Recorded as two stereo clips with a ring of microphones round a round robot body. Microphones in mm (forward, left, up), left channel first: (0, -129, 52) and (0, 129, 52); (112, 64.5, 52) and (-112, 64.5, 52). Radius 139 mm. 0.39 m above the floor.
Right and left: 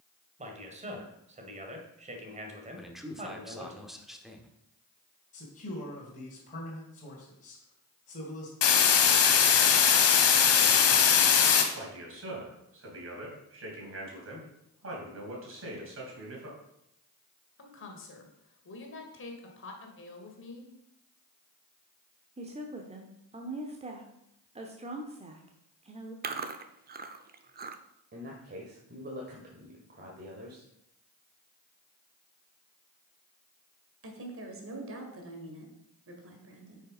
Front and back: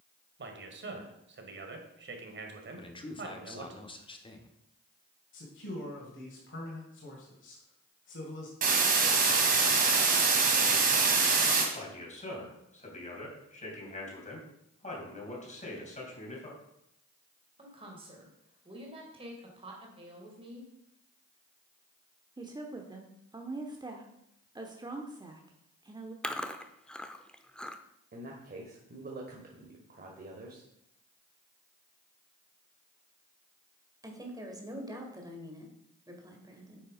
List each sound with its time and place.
0.4 s a man speaking: 150° left, 1.9 m
2.8 s a man speaking: 5° left, 1.2 m
5.3 s a man speaking: 30° right, 2 m
8.6 s a hiss: 125° right, 1.3 m
11.7 s a man speaking: 55° left, 3.5 m
17.6 s a woman speaking: 115° right, 2 m
22.4 s a woman speaking: 125° left, 1.0 m
26.2 s chewing: 85° left, 0.8 m
28.1 s a man speaking: 140° left, 1.4 m
34.0 s a woman speaking: 110° left, 2 m